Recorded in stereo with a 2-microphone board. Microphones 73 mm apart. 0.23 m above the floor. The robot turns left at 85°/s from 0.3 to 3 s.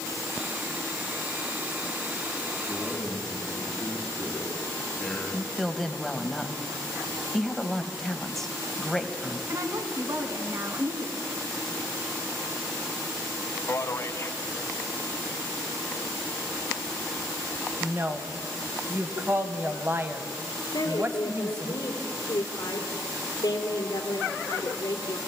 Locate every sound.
2.7 s a man speaking: 25° right (ahead or behind), 9.5 m; by 5.2 s centre (ahead or behind), 9.5 m
5.3 s a woman speaking: 5° left (ahead or behind), 1.5 m
9.5 s a woman speaking: 55° right (ahead or behind), 2 m
13.7 s a man speaking: 40° left (ahead or behind), 1.8 m
17.8 s a woman speaking: 30° right (ahead or behind), 1.6 m
20.7 s a woman speaking: 65° left (ahead or behind), 3.5 m